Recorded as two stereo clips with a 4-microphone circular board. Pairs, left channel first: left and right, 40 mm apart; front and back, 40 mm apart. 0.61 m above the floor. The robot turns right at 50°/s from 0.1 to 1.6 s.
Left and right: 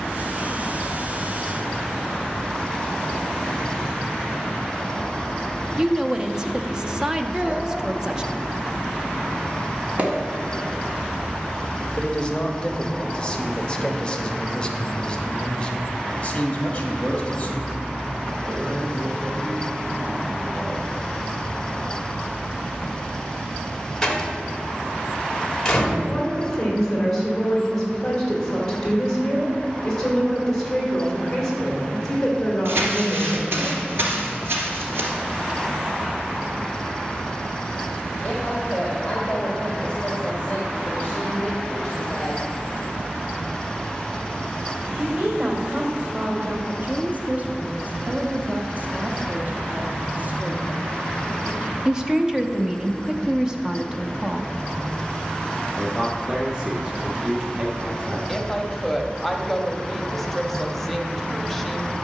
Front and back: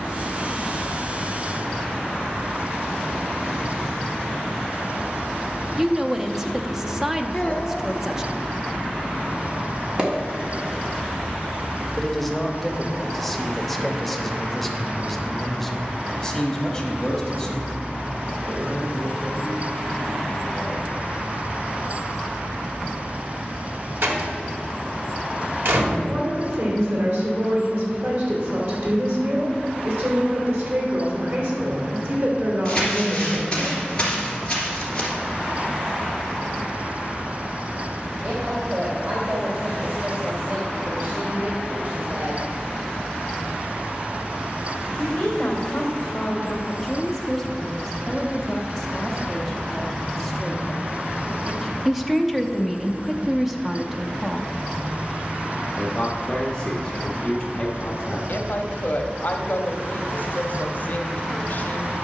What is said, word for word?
You know what antipathy society feels towards such conduct. But it is not difficult to see that skepticism of this kind is not necessary. It seems much engrossed in Superman. Burn your holy mind, Walter. One of the things that our sorority has pledged itself to do this year is to look up the stray girls in high school and see that they're not doing anything wrong. If I could, I'd double check the sticks on zinc for machine leakage, she said. You mean that punk Carl broke up Julie's first rules, Helen left the small stage and got into the stray girl. A stranger at the meeting quickly responded to the call. I thought Clancy was trying to get you to make contact. If I could, I'd go and feed the strips of zinc to the machine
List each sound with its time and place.
5.8 s a woman speaking: 120° right, 0.6 m
7.3 s a child speaking: 50° right, 0.8 m
10.0 s a pop: 125° right, 1.4 m
12.0 s a man speaking: 80° left, 0.9 m
16.2 s a man speaking: 75° left, 1.1 m
18.4 s a man speaking: 175° right, 3 m
24.0 s a door slam: 165° left, 1.4 m
26.1 s a woman speaking: 170° left, 3 m
32.6 s crumpling: 70° right, 3 m
38.2 s a woman speaking: 150° left, 2.5 m
45.0 s a woman speaking: 45° right, 2.5 m
46.6 s a woman speaking: 80° right, 1.2 m
51.9 s a woman speaking: 110° right, 0.7 m
55.8 s a man speaking: 45° right, 1.1 m
58.3 s a woman speaking: 5° left, 0.8 m